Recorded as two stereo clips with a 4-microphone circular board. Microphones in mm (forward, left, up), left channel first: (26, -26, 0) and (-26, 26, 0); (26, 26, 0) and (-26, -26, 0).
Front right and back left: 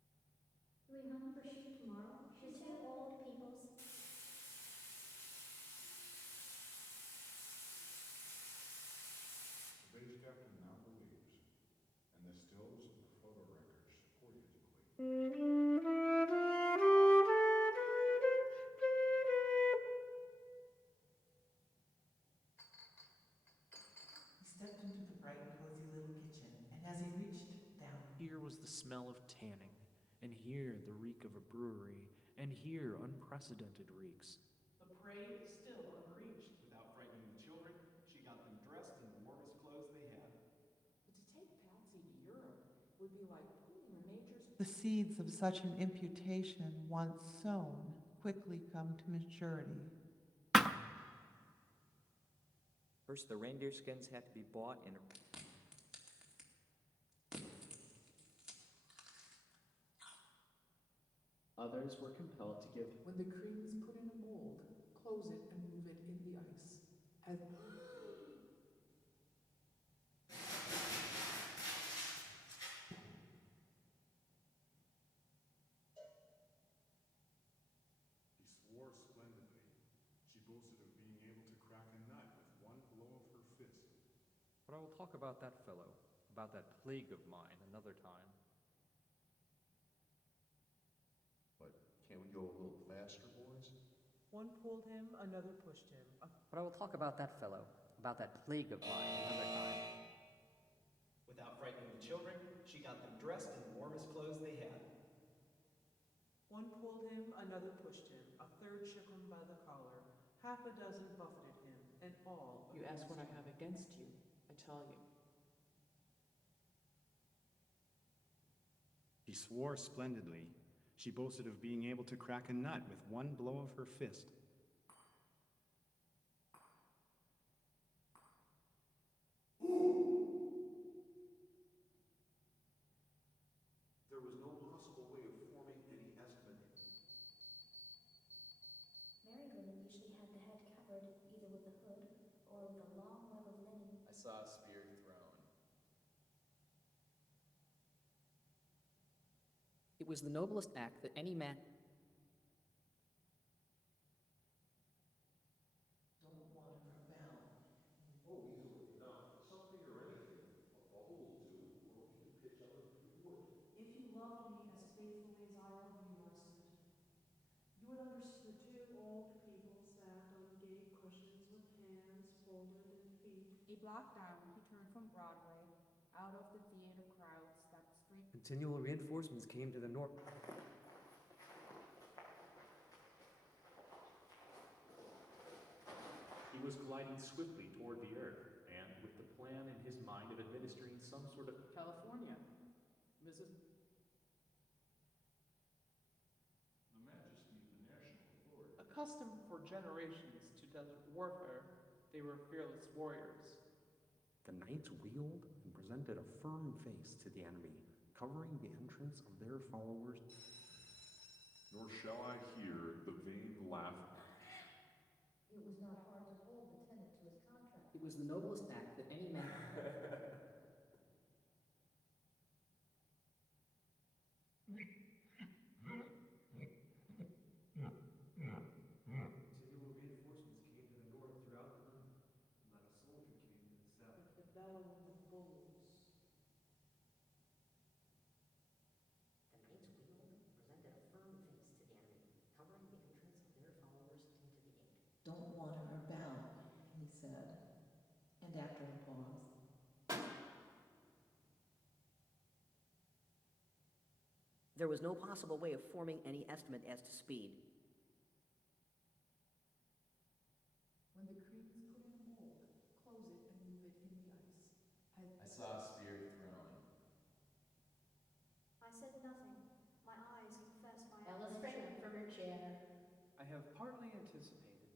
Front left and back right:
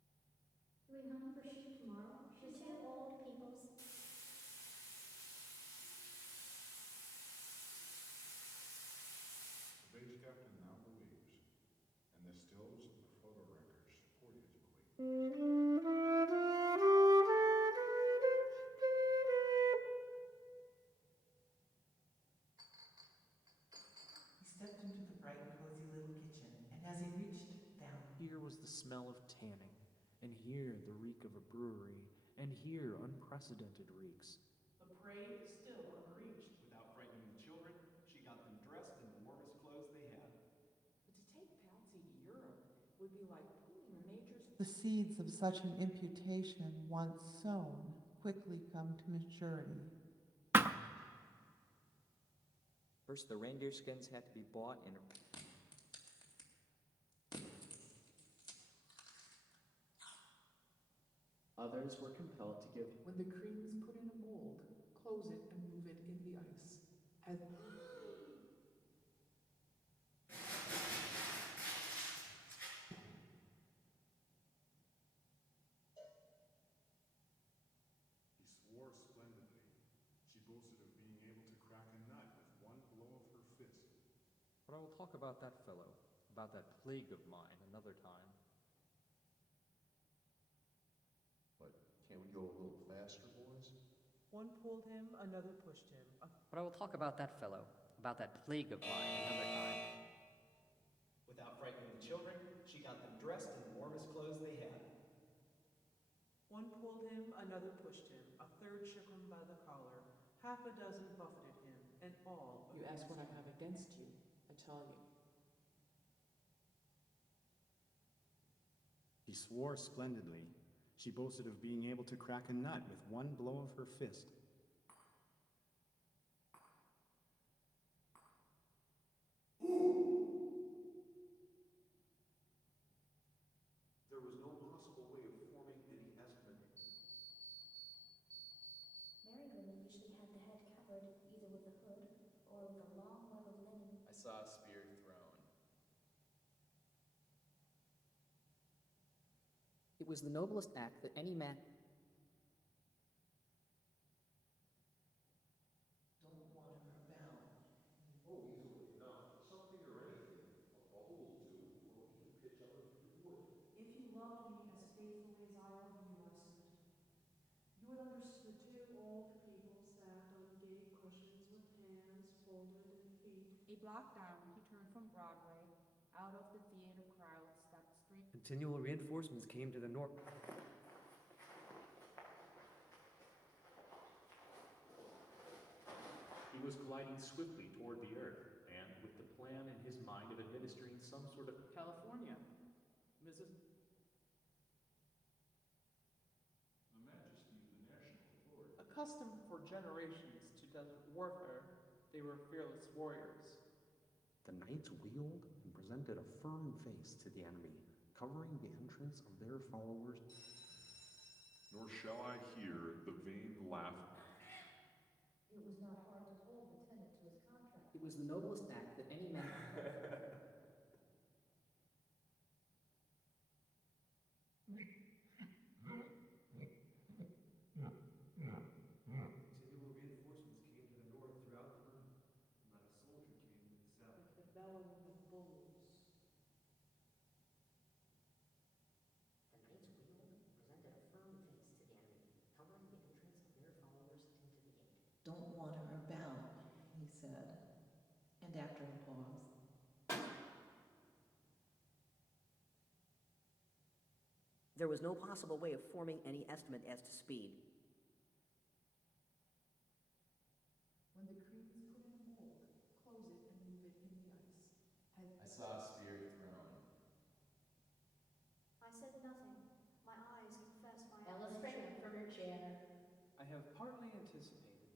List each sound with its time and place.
0.9 s a woman speaking: 80° right, 4 m
2.4 s a woman speaking: 50° right, 4.5 m
3.8 s frying: 10° left, 3.5 m
9.8 s a man speaking: 45° right, 3.5 m
15.0 s a flute: 115° right, 0.7 m
22.6 s a clink: 105° right, 1.6 m
24.4 s a woman speaking: 15° right, 7 m
28.2 s a man speaking: 50° left, 0.8 m
34.8 s a woman speaking: 75° right, 6 m
36.6 s a man speaking: 90° left, 4 m
41.1 s a woman speaking: 20° right, 3.5 m
44.6 s a woman speaking: 145° right, 0.9 m
50.5 s a thud: 140° right, 0.5 m
53.1 s a man speaking: 80° left, 0.6 m
55.1 s chewing: 55° left, 2 m
61.6 s a man speaking: 80° right, 1.1 m
63.0 s a woman speaking: 30° right, 3 m
67.5 s breathing: 90° left, 2 m
70.3 s crumpling: 20° right, 6 m
76.0 s a cowbell: 30° left, 8 m
78.4 s a man speaking: 5° left, 3 m
84.7 s a man speaking: 70° left, 0.5 m
91.6 s a man speaking: 100° right, 1.8 m
94.3 s a woman speaking: 175° right, 0.7 m
96.5 s a man speaking: 145° left, 0.6 m
98.8 s a buzzer: 105° left, 1.5 m
101.3 s a man speaking: 50° left, 4 m
106.5 s a woman speaking: 10° right, 2 m
112.7 s a woman speaking: 115° right, 1.1 m
119.3 s a man speaking: 60° left, 0.7 m
124.9 s a chime: 15° right, 5 m
129.6 s a shout: 45° right, 5 m
134.1 s a man speaking: 15° left, 4.5 m
136.8 s an alarm clock: 85° right, 4 m
139.2 s a woman speaking: 25° left, 5.5 m
144.1 s a man speaking: 100° left, 1.9 m
150.0 s a man speaking: 45° left, 0.5 m
156.2 s a woman speaking: 25° right, 8 m
158.2 s a man speaking: 35° right, 7 m
163.8 s a woman speaking: 70° right, 7.5 m
168.4 s a woman speaking: 100° right, 4.5 m
173.7 s a woman speaking: 65° right, 1.3 m
178.3 s a man speaking: 15° right, 0.8 m
180.2 s footsteps: 20° right, 3 m; by 186.4 s 5° right, 12 m
186.5 s a man speaking: 85° left, 1.9 m
191.7 s a woman speaking: 20° right, 2 m
196.9 s a man speaking: 25° left, 7.5 m
198.8 s a woman speaking: 60° left, 2.5 m
204.4 s a man speaking: 80° left, 1.0 m
210.3 s a bell: 20° left, 2 m
211.7 s a man speaking: 35° right, 2 m
214.1 s a cat meowing: 10° right, 2 m
215.5 s a woman speaking: 90° right, 4 m
217.9 s a man speaking: straight ahead, 1.8 m
219.3 s laughter: 35° right, 3.5 m
224.7 s a squeak: 120° right, 1.4 m
229.4 s a man speaking: 40° right, 8 m
234.2 s a woman speaking: 25° right, 3 m
239.5 s a man speaking: 35° left, 4 m
245.2 s a woman speaking: 50° right, 1.9 m
250.1 s a pop: 95° left, 2 m
254.8 s a man speaking: 85° left, 0.6 m
261.1 s a woman speaking: 20° left, 6 m
265.4 s a man speaking: 90° right, 6 m
268.8 s a woman speaking: 5° left, 3.5 m
271.2 s a woman speaking: 55° left, 3.5 m
273.4 s a man speaking: 65° left, 2 m